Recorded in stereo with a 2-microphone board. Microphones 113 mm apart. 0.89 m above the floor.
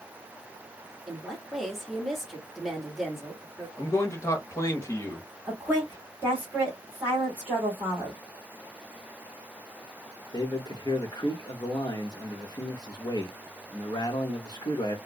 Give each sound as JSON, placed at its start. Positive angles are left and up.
{"t": 1.1, "sound": "a woman speaking", "side_deg": 0, "distance_m": 1.6}
{"t": 3.8, "sound": "a man speaking", "side_deg": 25, "distance_m": 1.2}
{"t": 5.5, "sound": "a woman speaking", "side_deg": -20, "distance_m": 2.0}
{"t": 10.3, "sound": "a man speaking", "side_deg": 40, "distance_m": 1.0}